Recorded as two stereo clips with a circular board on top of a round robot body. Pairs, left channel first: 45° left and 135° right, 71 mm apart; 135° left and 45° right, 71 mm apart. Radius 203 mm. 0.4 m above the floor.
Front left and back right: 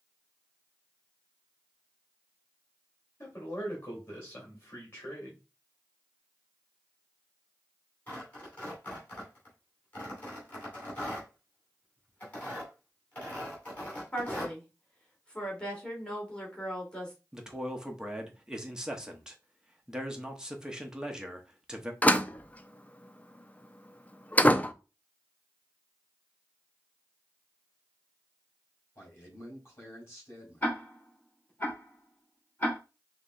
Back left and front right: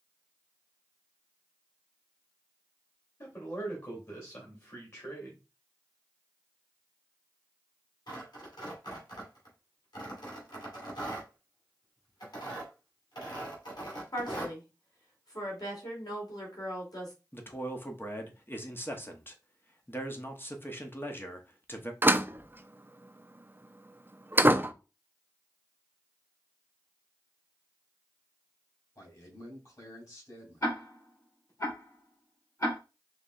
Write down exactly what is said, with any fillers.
Capital article this on free trade. Partly. For a better, nobler girl does... The toil for bread is incessant. There is not sufficient leisure to... Ve By Edmund Clarence Stedman.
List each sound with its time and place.
3.2 s a man speaking: 100° left, 2.5 m
8.1 s tearing paper: 115° left, 2.5 m
14.1 s a woman speaking: 120° left, 2 m
17.3 s a man speaking: 155° left, 1.2 m
22.0 s a door slam: 5° right, 0.6 m
28.9 s a man speaking: 100° left, 3.5 m
30.6 s ticking: 105° left, 2.5 m